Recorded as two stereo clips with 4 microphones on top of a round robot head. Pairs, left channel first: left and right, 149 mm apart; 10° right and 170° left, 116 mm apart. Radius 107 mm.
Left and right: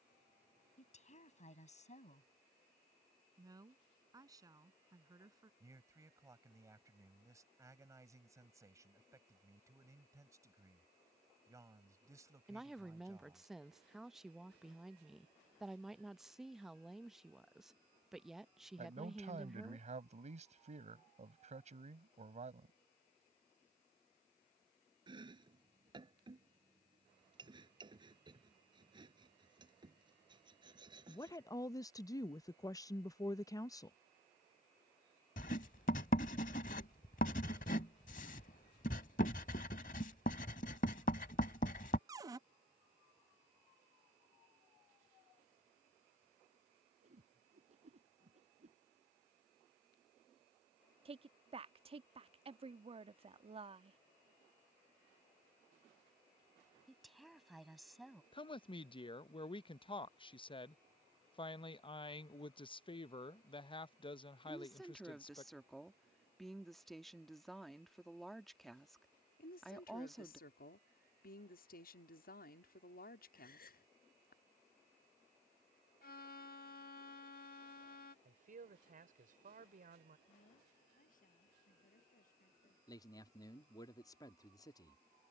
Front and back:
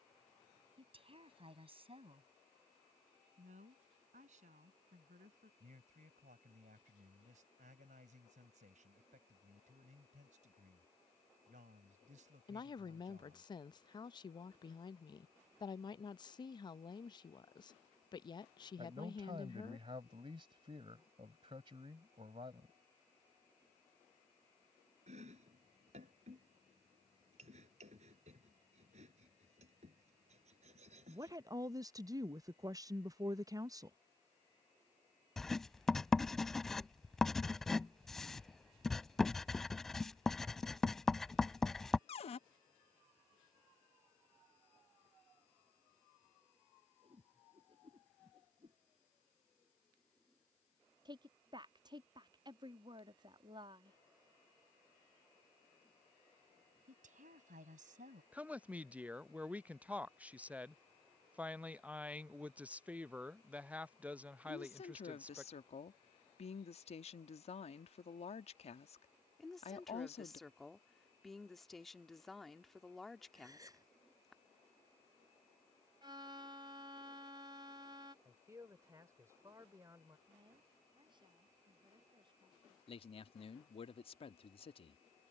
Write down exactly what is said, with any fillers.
You terrified us so. No, I shall. I've heard of for... Near three o'clock in the afternoon, this agonizing sensation affected me to an intense degree. Yawns dislocated and I have remembered jaw. since how she walked behind me, that I might not see how lame she was, but yet she had my hand in her. At no time did we have the least fear of treachery or violence. What had all this to do with the question before the council? Take it back. Take back every word of that lie. You terrified us so. Come with me, dear, where we can talk, she said, finally eyeing with disfavor the half-dozen highly interested... In the center of this circle, being the station designed for the large cask. In the center of this circle, being the station designed for the large cask. I feel the task is far beyond my... Late in the afternoon, word of it spread through the city.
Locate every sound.
0.8 s a woman speaking: 130° left
3.4 s a woman speaking: 155° right
5.6 s a man speaking: 160° right
12.5 s a woman speaking: 5° right
18.8 s a man speaking: 135° right
25.1 s chopping: 150° right
31.1 s a woman speaking: 140° left
35.4 s writing: 75° left
42.1 s a cupboard door: 25° right
47.0 s a whoosh: 135° right
51.0 s a woman speaking: 140° right
56.9 s a woman speaking: straight behind
58.3 s a woman speaking: 100° left
64.5 s a woman speaking: straight ahead
69.4 s a woman speaking: 75° left
73.3 s a gasp: 110° left
76.0 s a violin: 115° left
78.2 s a man speaking: 120° right
80.3 s a woman speaking: 120° left
82.9 s a man speaking: 25° left